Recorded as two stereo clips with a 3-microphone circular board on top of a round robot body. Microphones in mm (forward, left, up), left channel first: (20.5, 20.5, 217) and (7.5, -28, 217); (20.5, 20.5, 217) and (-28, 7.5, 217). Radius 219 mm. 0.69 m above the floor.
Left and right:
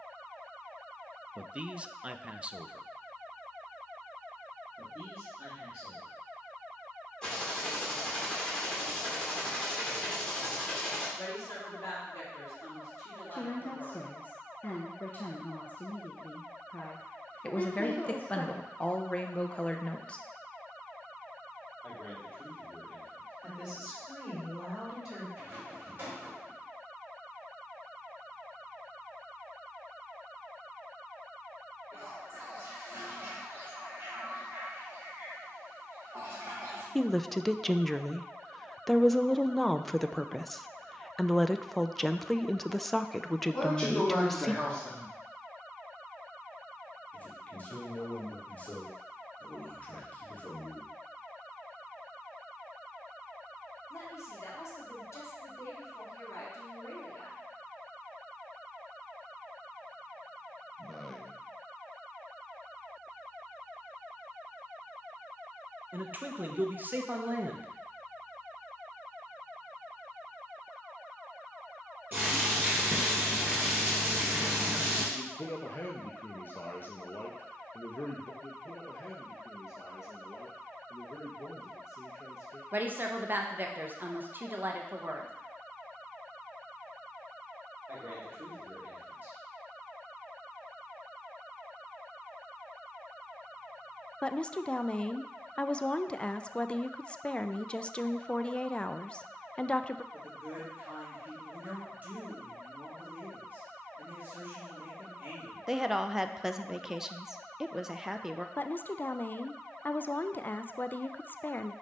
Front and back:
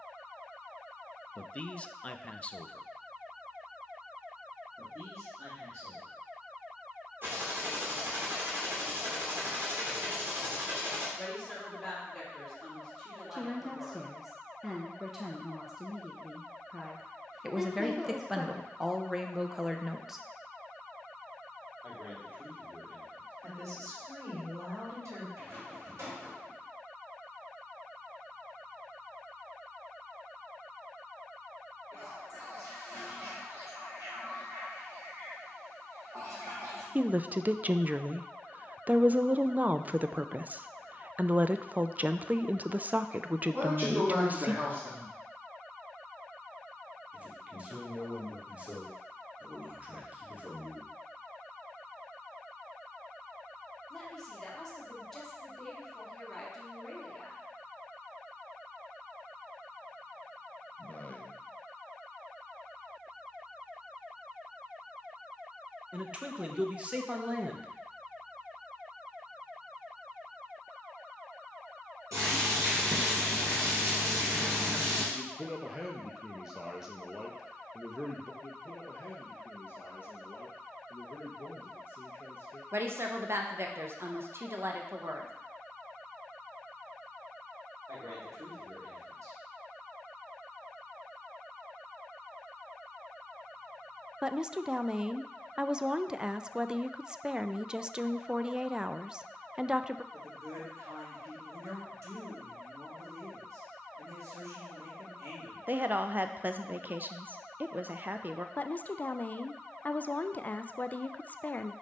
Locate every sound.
1.4 s a man speaking: 40° right, 0.6 m
4.8 s a man speaking: 170° right, 1.8 m
7.2 s typing on a keyboard: 150° left, 2.5 m
11.2 s a woman speaking: 115° left, 3 m
13.3 s a woman speaking: 115° left, 0.9 m
17.4 s a woman speaking: 120° left, 1.0 m
21.8 s a man speaking: 140° left, 2 m
23.4 s a woman speaking: 175° right, 3.5 m
25.4 s a rattle: 155° right, 3.5 m
31.9 s a toilet flushing: 155° right, 2 m
37.0 s a woman speaking: 160° left, 0.5 m
43.5 s a man speaking: 150° left, 2.5 m
47.1 s a man speaking: 135° left, 1.9 m
53.9 s a woman speaking: 100° left, 2 m
60.8 s a man speaking: 10° right, 1.0 m
65.9 s a man speaking: 115° right, 0.9 m
72.1 s boiling: 165° right, 3.5 m
75.1 s a man speaking: 120° left, 1.0 m
78.4 s a man speaking: 60° left, 1.4 m
82.7 s a woman speaking: 145° right, 1.1 m
87.9 s a man speaking: 155° right, 2.5 m
94.2 s a woman speaking: 130° left, 0.5 m
100.1 s a man speaking: 155° right, 2.5 m
105.7 s a woman speaking: straight behind, 0.7 m
108.6 s a woman speaking: 50° left, 0.5 m